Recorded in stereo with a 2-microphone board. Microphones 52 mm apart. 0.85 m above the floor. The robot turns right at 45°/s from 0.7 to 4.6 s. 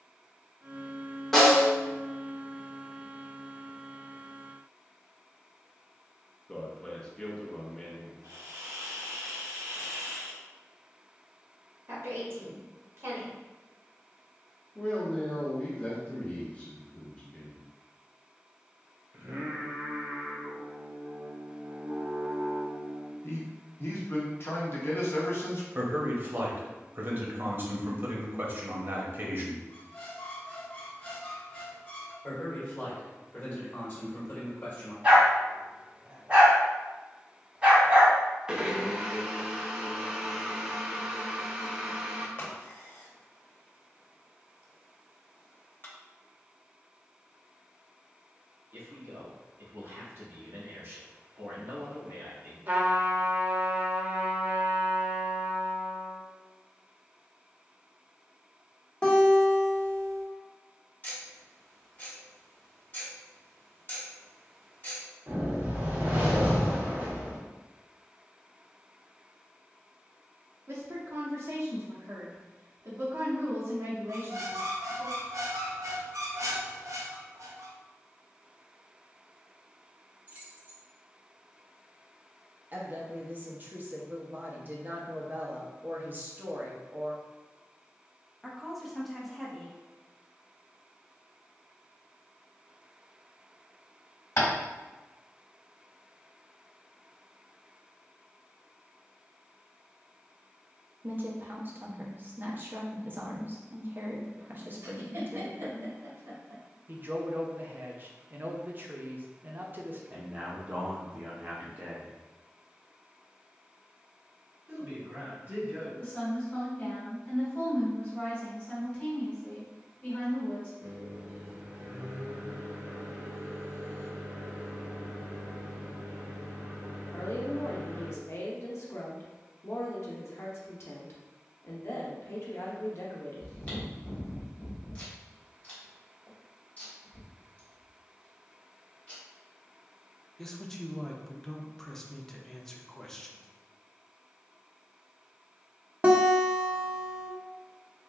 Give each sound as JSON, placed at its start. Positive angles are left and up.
{"t": 1.3, "sound": "a snare drum", "side_deg": 5, "distance_m": 1.0}
{"t": 6.5, "sound": "a man speaking", "side_deg": 15, "distance_m": 0.8}
{"t": 8.2, "sound": "a hiss", "side_deg": -80, "distance_m": 1.9}
{"t": 11.9, "sound": "a woman speaking", "side_deg": -55, "distance_m": 1.3}
{"t": 14.8, "sound": "a man speaking", "side_deg": 30, "distance_m": 1.1}
{"t": 19.1, "sound": "singing", "side_deg": -45, "distance_m": 0.7}
{"t": 23.2, "sound": "a man speaking", "side_deg": 45, "distance_m": 0.9}
{"t": 25.8, "sound": "a man speaking", "side_deg": -45, "distance_m": 0.8}
{"t": 29.7, "sound": "a squeak", "side_deg": 30, "distance_m": 0.9}
{"t": 32.2, "sound": "a man speaking", "side_deg": 30, "distance_m": 1.6}
{"t": 35.0, "sound": "a dog barking", "side_deg": -20, "distance_m": 1.5}
{"t": 38.5, "sound": "a blender", "side_deg": -20, "distance_m": 0.6}
{"t": 42.4, "sound": "a crack", "side_deg": 45, "distance_m": 0.7}
{"t": 48.7, "sound": "a man speaking", "side_deg": -50, "distance_m": 1.4}
{"t": 52.7, "sound": "a trumpet", "side_deg": -35, "distance_m": 0.6}
{"t": 59.0, "sound": "a guitar", "side_deg": 20, "distance_m": 1.1}
{"t": 61.0, "sound": "ticking", "side_deg": 35, "distance_m": 1.7}
{"t": 65.3, "sound": "a whoosh", "side_deg": -35, "distance_m": 1.8}
{"t": 70.7, "sound": "a woman speaking", "side_deg": -60, "distance_m": 1.4}
{"t": 74.1, "sound": "a squeak", "side_deg": -80, "distance_m": 0.6}
{"t": 80.3, "sound": "keys jangling", "side_deg": -35, "distance_m": 1.4}
{"t": 82.7, "sound": "a woman speaking", "side_deg": -40, "distance_m": 0.8}
{"t": 88.4, "sound": "a woman speaking", "side_deg": 0, "distance_m": 0.7}
{"t": 94.4, "sound": "tapping", "side_deg": 70, "distance_m": 1.1}
{"t": 101.0, "sound": "a woman speaking", "side_deg": -40, "distance_m": 0.7}
{"t": 104.8, "sound": "a giggle", "side_deg": -60, "distance_m": 1.2}
{"t": 106.9, "sound": "a man speaking", "side_deg": -40, "distance_m": 0.6}
{"t": 110.1, "sound": "a man speaking", "side_deg": -35, "distance_m": 0.6}
{"t": 114.7, "sound": "a man speaking", "side_deg": -40, "distance_m": 2.0}
{"t": 116.0, "sound": "a woman speaking", "side_deg": 30, "distance_m": 1.6}
{"t": 120.8, "sound": "a microwave", "side_deg": -50, "distance_m": 1.0}
{"t": 127.1, "sound": "a woman speaking", "side_deg": 55, "distance_m": 0.9}
{"t": 133.4, "sound": "chewing", "side_deg": 30, "distance_m": 1.4}
{"t": 140.4, "sound": "a man speaking", "side_deg": 5, "distance_m": 0.5}
{"t": 146.0, "sound": "a guitar", "side_deg": -25, "distance_m": 0.5}